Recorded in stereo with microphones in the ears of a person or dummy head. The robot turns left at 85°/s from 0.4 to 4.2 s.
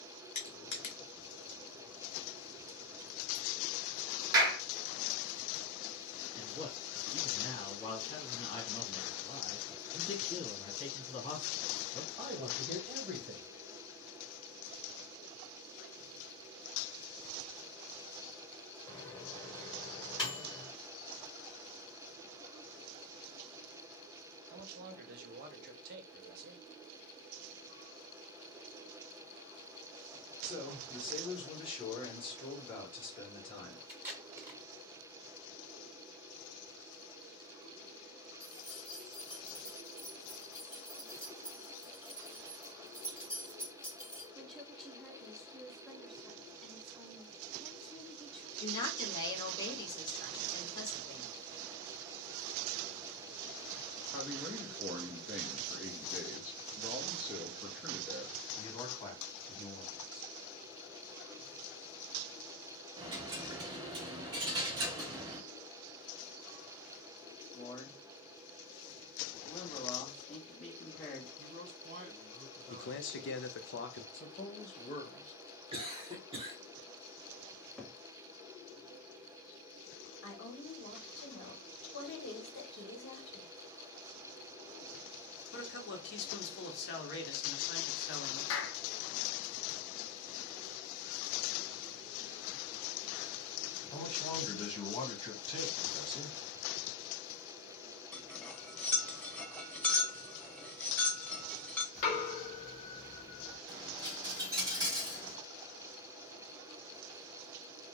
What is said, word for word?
Look, even now, while Shadows and Ivanov may survive, you take Jill and are taken to the hospital. But I want to hear everything. How much longer does your water trip take, Professor? So, the sailors went ashore and strolled about to spend the time. Do not delay and obey these instructions implicitly. Having waited for him in vain for eighty days, Rollin sailed for Trinidad. Leave our class to your lives. Lord, Limberlow seemed to be compared. He rose quietly. He glanced again at the clock and suppose words. I only want to know what it is that he is after. Put a couple of teaspoons full of saleratus in a pint of celery. How much longer does your water trip take, Professor?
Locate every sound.
0.3 s crushing: 50° left (ahead or behind), 1.4 m; by 3.5 s 35° right (ahead or behind), 1.4 m
4.3 s a clap: 20° right (ahead or behind), 0.8 m
6.3 s a man speaking: 35° left (ahead or behind), 1.4 m
12.2 s a man speaking: 30° right (ahead or behind), 1.1 m
18.9 s a microwave: 25° left (ahead or behind), 1.2 m
24.5 s a man speaking: 55° right (ahead or behind), 0.6 m
30.4 s a man speaking: 25° left (ahead or behind), 1.1 m
33.9 s tape being pulled: 15° right (ahead or behind), 0.8 m
38.4 s keys jangling: 10° left (ahead or behind), 0.8 m
44.4 s a woman speaking: centre (ahead or behind), 0.7 m
48.6 s a woman speaking: 20° left (ahead or behind), 0.8 m
54.1 s a man speaking: centre (ahead or behind), 0.6 m
58.5 s a man speaking: 30° left (ahead or behind), 1.4 m
63.0 s a dropped coin: 20° right (ahead or behind), 0.7 m
67.5 s a man speaking: 25° left (ahead or behind), 0.7 m
71.4 s a man speaking: 40° right (ahead or behind), 1.2 m
72.7 s a man speaking: 60° left (ahead or behind), 0.5 m
74.1 s a man speaking: 35° left (ahead or behind), 0.7 m
75.7 s a cough: 25° right (ahead or behind), 0.9 m
77.5 s a cupboard door: 5° left (ahead or behind), 0.6 m
80.2 s a woman speaking: 70° left (ahead or behind), 1.0 m
85.5 s a man speaking: 50° left (ahead or behind), 0.9 m
88.5 s a clap: 70° left (ahead or behind), 0.7 m
93.9 s a man speaking: 30° left (ahead or behind), 1.4 m
98.1 s cutlery clinking: 5° left (ahead or behind), 0.6 m
102.0 s knocking: 40° left (ahead or behind), 0.9 m
103.7 s a dropped coin: 15° right (ahead or behind), 0.9 m